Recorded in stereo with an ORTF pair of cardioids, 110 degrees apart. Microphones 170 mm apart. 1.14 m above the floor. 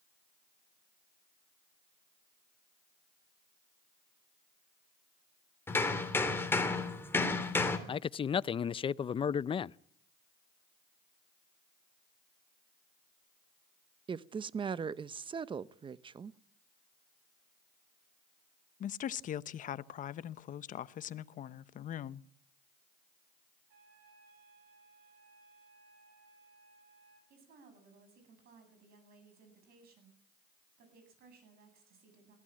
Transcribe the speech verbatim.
I could see nothing in the shape of a murdered man. If this matter is settled, Rachel... Mister Skeelty had a private enclosed office in a corner of the room. He smiled a little as he complied with the young lady's invitation, but the expression of ecstasy did not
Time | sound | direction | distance
5.7 | hammering | 15° left | 3.5 m
7.9 | a man speaking | 30° left | 0.6 m
14.1 | a woman speaking | 30° right | 0.8 m
18.8 | a woman speaking | 50° left | 0.9 m
23.7 | a trumpet | 65° right | 6.5 m
27.3 | a woman speaking | 65° right | 8.5 m